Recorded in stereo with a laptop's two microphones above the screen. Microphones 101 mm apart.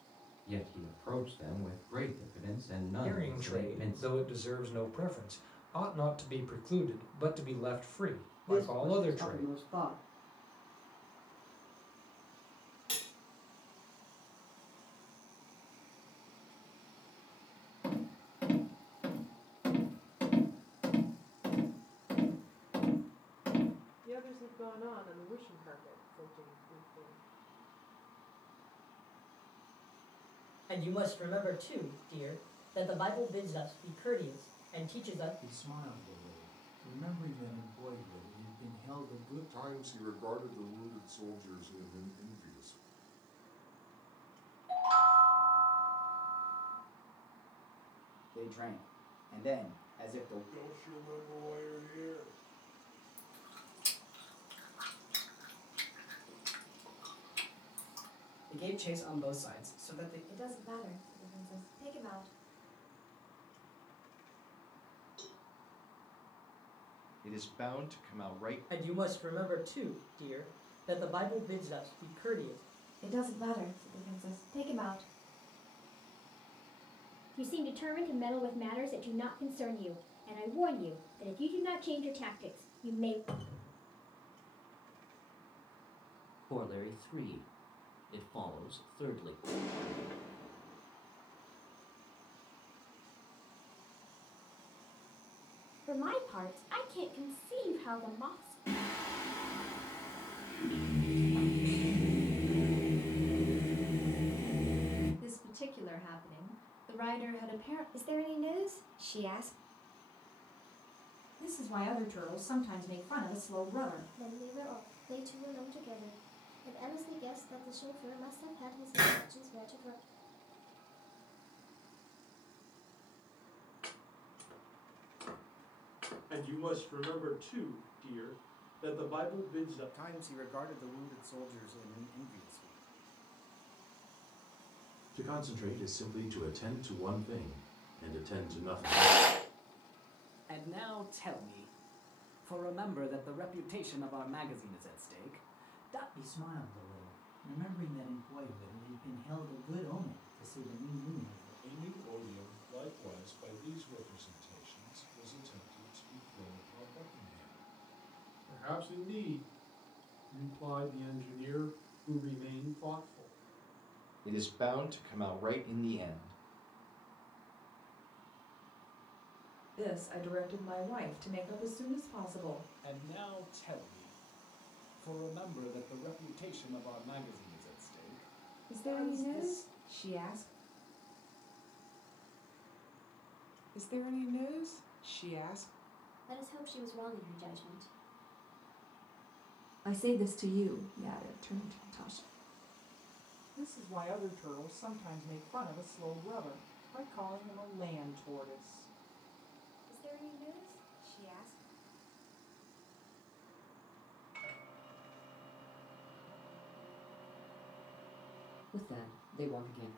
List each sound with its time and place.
0.5 s a man speaking: 15° right (ahead or behind), 1.9 m
3.0 s a man speaking: 5° left (ahead or behind), 0.7 m
8.5 s a man speaking: 60° right (ahead or behind), 1.3 m
12.9 s cutlery clinking: 60° left (ahead or behind), 0.7 m
17.8 s a rattle: 15° left (ahead or behind), 0.9 m
24.1 s a woman speaking: 15° right (ahead or behind), 1.0 m
30.7 s a woman speaking: 35° left (ahead or behind), 1.6 m
35.4 s a man speaking: 40° right (ahead or behind), 1.1 m
39.5 s a man speaking: 40° right (ahead or behind), 0.8 m
44.7 s a chime: 70° right (ahead or behind), 1.1 m
48.4 s a man speaking: 50° left (ahead or behind), 1.1 m
50.5 s a man speaking: 25° left (ahead or behind), 1.3 m
53.2 s chewing: 25° right (ahead or behind), 1.2 m
58.5 s a man speaking: 30° left (ahead or behind), 1.7 m
60.3 s a woman speaking: centre (ahead or behind), 1.8 m
65.2 s a cowbell: 45° right (ahead or behind), 1.5 m
67.2 s a man speaking: 5° left (ahead or behind), 0.6 m
68.7 s a woman speaking: 35° right (ahead or behind), 0.6 m
73.0 s a woman speaking: centre (ahead or behind), 1.1 m
77.4 s a woman speaking: 15° right (ahead or behind), 1.6 m
83.3 s a cupboard door: 5° left (ahead or behind), 0.8 m
86.5 s a man speaking: 50° left (ahead or behind), 0.5 m
89.4 s an explosion: 25° left (ahead or behind), 1.0 m
95.9 s a woman speaking: centre (ahead or behind), 0.9 m
98.7 s singing: 25° left (ahead or behind), 1.0 m
105.2 s a woman speaking: 20° left (ahead or behind), 0.9 m
107.9 s a woman speaking: 75° right (ahead or behind), 0.6 m
111.4 s a woman speaking: 50° left (ahead or behind), 1.3 m
114.2 s a woman speaking: 40° right (ahead or behind), 0.8 m
118.9 s a hiss: 40° right (ahead or behind), 0.8 m
123.8 s chopping: 15° right (ahead or behind), 2.0 m
126.3 s a woman speaking: 15° right (ahead or behind), 1.8 m
129.9 s a man speaking: 20° left (ahead or behind), 0.5 m
135.1 s a man speaking: 40° right (ahead or behind), 0.9 m
138.8 s a rattle: 15° right (ahead or behind), 0.5 m
140.5 s a man speaking: 20° right (ahead or behind), 0.5 m
146.2 s a man speaking: 25° left (ahead or behind), 0.8 m
151.6 s a man speaking: 10° left (ahead or behind), 1.8 m
158.5 s a man speaking: 20° right (ahead or behind), 1.9 m
164.2 s a man speaking: 50° right (ahead or behind), 0.7 m
169.8 s a woman speaking: 5° right (ahead or behind), 1.9 m
172.8 s a man speaking: 80° left, 0.6 m
178.7 s a woman speaking: 20° left (ahead or behind), 0.6 m
183.8 s a woman speaking: 80° left, 0.5 m
186.3 s a woman speaking: 30° right (ahead or behind), 0.9 m
189.8 s a woman speaking: 30° right (ahead or behind), 0.5 m
193.6 s a woman speaking: 50° right (ahead or behind), 1.2 m
199.9 s a woman speaking: 20° right (ahead or behind), 1.9 m
204.3 s a microwave: 10° right (ahead or behind), 2 m
208.7 s a man speaking: 50° left (ahead or behind), 1.2 m